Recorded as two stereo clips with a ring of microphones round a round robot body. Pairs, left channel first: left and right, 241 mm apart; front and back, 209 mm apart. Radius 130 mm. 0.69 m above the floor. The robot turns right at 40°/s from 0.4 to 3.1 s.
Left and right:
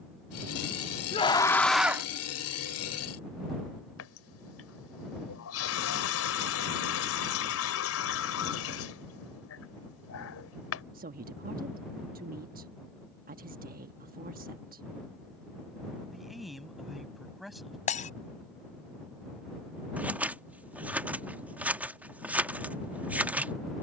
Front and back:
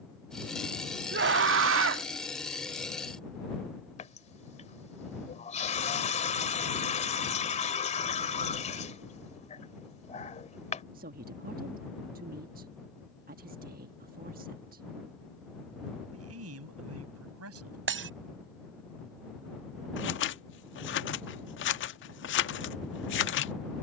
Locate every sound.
1.1 s a scream: 155° left; by 2.1 s 170° right
4.0 s a running tap: 60° left
10.9 s a woman speaking: 140° right
16.1 s a man speaking: straight behind
17.9 s breaking glass: 150° left
20.0 s scissors: 5° right